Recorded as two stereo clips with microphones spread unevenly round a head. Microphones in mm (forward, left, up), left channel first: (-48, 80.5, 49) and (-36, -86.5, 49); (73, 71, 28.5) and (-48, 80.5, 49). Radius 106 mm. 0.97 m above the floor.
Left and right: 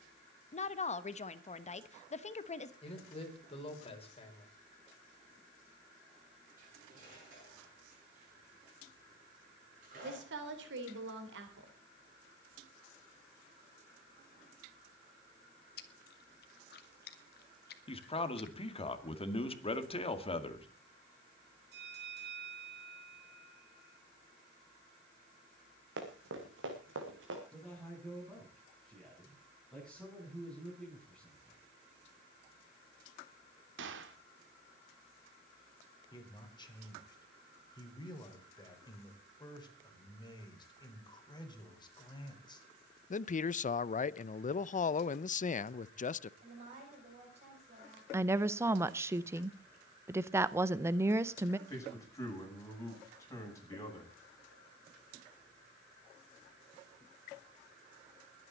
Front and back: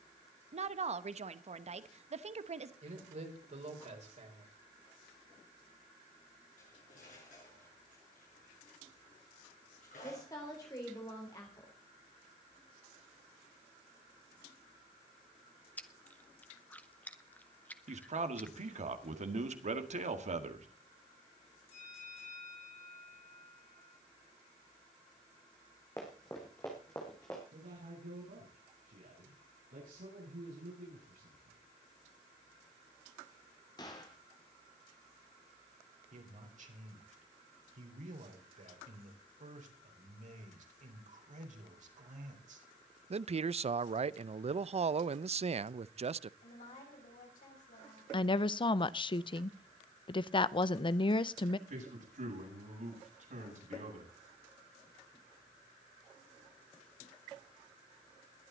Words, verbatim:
Not at all, rejoined Thorndyke. The fingerprint is. In it lived the Lopez family. This fallow tree belong apple. He's proud as a peacock with a new spread of tail feathers. So that I go about, she added, like someone who is looking for something. He had not changed. He realized that in the first amazed, incredulous glance. Then Peter saw right in a little hollow in the sand with just a... I never saw much shooting, but if that wasn't the nearest to me... The face withdrew and the loop turned to the other.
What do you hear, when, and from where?
0.5 s a woman speaking: 140° left, 1.1 m
2.8 s a man speaking: 150° left, 4.5 m
6.6 s cutlery clinking: 35° right, 7 m
10.0 s a woman speaking: 75° right, 3.5 m
15.8 s chewing: 70° left, 1.6 m
17.9 s a man speaking: 150° left, 2 m
21.7 s a bell: 50° right, 7 m
26.0 s running footsteps: 85° right, 3 m
27.5 s a man speaking: straight behind, 7.5 m
33.8 s a gunshot: 75° right, 1.9 m
36.1 s a man speaking: 160° left, 4.5 m
43.1 s a man speaking: 135° left, 0.6 m
46.4 s a woman speaking: 30° right, 7 m
48.1 s a woman speaking: 15° right, 0.7 m
51.7 s a man speaking: 165° left, 8.5 m